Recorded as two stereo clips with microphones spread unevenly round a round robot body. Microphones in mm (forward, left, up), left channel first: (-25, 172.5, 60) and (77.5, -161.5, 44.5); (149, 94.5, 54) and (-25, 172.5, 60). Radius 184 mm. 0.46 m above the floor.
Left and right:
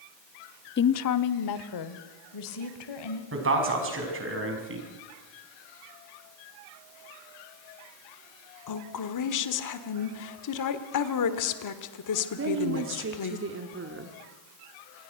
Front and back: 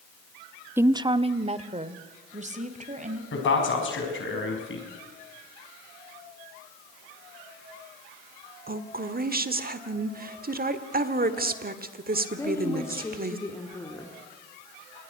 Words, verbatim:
King Charming met her, received her in... Her thoughts outstripped her erring feet. Oh, gracious heaven, did I ever expect that this would be the next place? The Emperor.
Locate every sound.
0.8 s a woman speaking: 85° left, 0.7 m; by 3.2 s 105° left, 3 m
3.3 s a man speaking: 20° right, 5 m
8.7 s a woman speaking: 130° left, 1.5 m
12.4 s a woman speaking: 90° right, 1.3 m